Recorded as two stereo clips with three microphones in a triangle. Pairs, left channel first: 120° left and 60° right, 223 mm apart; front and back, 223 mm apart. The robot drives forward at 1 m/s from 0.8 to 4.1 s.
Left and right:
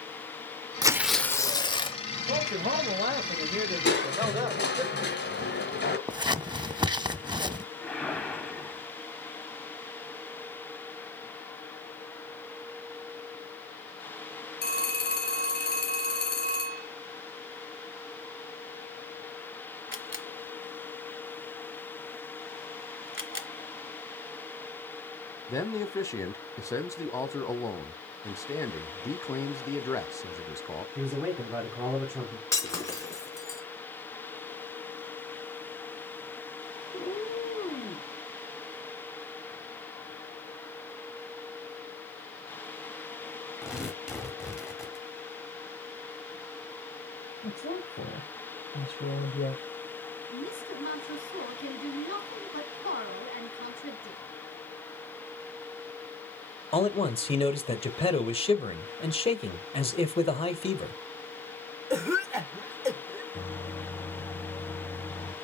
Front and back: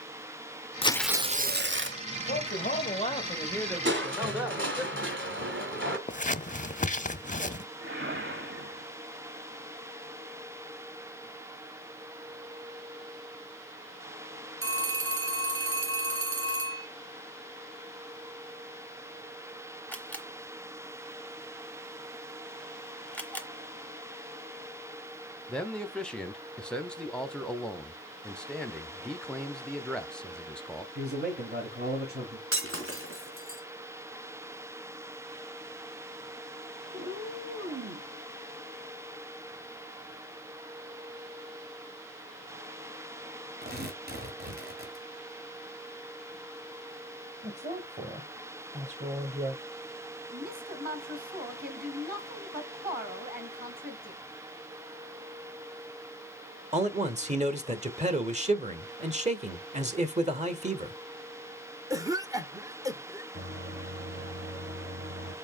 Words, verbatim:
Folks at home are laughing and hear this. No doubt. Then the officiant ascends the altar alone, and standing, declaims the address, as it is called. He was awakened by the call of a trumpet. What's that for? That's for Olivia. Mister Montresor can do nothing but quarrel and contradict. All at once, he noticed that Geppetto was shivering and shaking, as if with a high fever.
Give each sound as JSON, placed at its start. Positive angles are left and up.
{"t": 0.8, "sound": "tearing paper", "azimuth_deg": -10, "distance_m": 0.5}
{"t": 2.2, "sound": "a man speaking", "azimuth_deg": -30, "distance_m": 2.5}
{"t": 3.9, "sound": "crushing", "azimuth_deg": 150, "distance_m": 1.7}
{"t": 6.1, "sound": "scissors", "azimuth_deg": -5, "distance_m": 0.6}
{"t": 7.8, "sound": "a whoosh", "azimuth_deg": -150, "distance_m": 1.1}
{"t": 14.6, "sound": "a phone ringing", "azimuth_deg": 165, "distance_m": 3.5}
{"t": 19.9, "sound": "a camera shutter", "azimuth_deg": -85, "distance_m": 1.5}
{"t": 25.5, "sound": "a man speaking", "azimuth_deg": 80, "distance_m": 0.8}
{"t": 30.9, "sound": "a man speaking", "azimuth_deg": -140, "distance_m": 3.0}
{"t": 32.5, "sound": "breaking glass", "azimuth_deg": -165, "distance_m": 3.0}
{"t": 36.9, "sound": "a cat meowing", "azimuth_deg": -175, "distance_m": 1.4}
{"t": 43.6, "sound": "tearing paper", "azimuth_deg": -145, "distance_m": 1.8}
{"t": 47.4, "sound": "a woman speaking", "azimuth_deg": 135, "distance_m": 1.3}
{"t": 50.3, "sound": "a woman speaking", "azimuth_deg": 135, "distance_m": 2.5}
{"t": 56.7, "sound": "a man speaking", "azimuth_deg": 160, "distance_m": 1.1}
{"t": 61.9, "sound": "a cough", "azimuth_deg": -125, "distance_m": 0.8}
{"t": 63.3, "sound": "a microwave", "azimuth_deg": -165, "distance_m": 2.5}